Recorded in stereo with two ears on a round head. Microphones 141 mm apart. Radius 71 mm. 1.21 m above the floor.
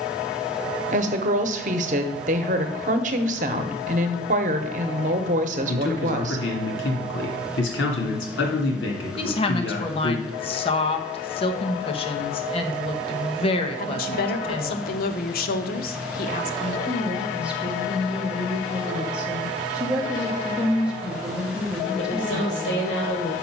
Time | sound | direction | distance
0.9 | a woman speaking | 50° right (ahead or behind) | 0.9 m
5.7 | a man speaking | 85° left | 1.9 m
9.2 | a woman speaking | 35° left (ahead or behind) | 0.9 m
13.8 | a woman speaking | 60° left (ahead or behind) | 0.8 m
16.6 | a woman speaking | 5° right (ahead or behind) | 1.7 m
22.0 | a woman speaking | 85° left | 3.5 m